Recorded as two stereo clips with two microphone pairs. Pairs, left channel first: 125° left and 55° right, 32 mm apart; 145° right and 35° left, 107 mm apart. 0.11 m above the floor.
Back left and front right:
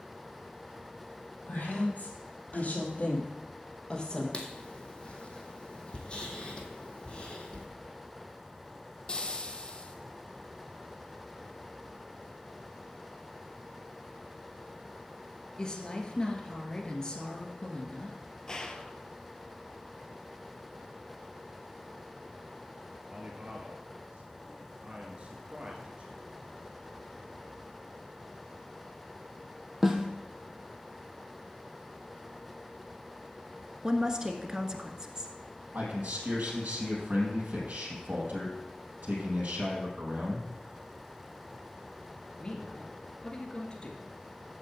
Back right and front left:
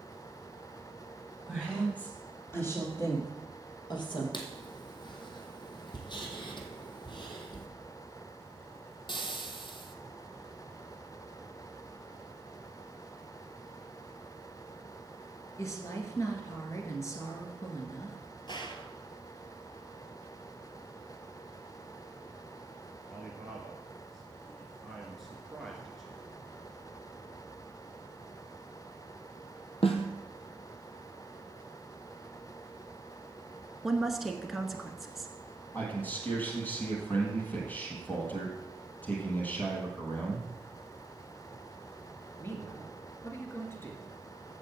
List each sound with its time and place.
1.5 s a woman speaking: 135° left, 4 m; by 4.2 s 170° right, 3.5 m
4.3 s writing: straight behind, 1.7 m
9.1 s frying: 175° right, 0.9 m
15.6 s a woman speaking: 175° left, 1.8 m
18.5 s a gunshot: 175° right, 0.8 m
23.1 s a man speaking: 55° right, 1.6 m
29.8 s a snare drum: 140° right, 1.1 m
33.8 s a woman speaking: 50° right, 1.1 m
35.7 s a man speaking: 70° right, 3 m
42.4 s a man speaking: 165° left, 2 m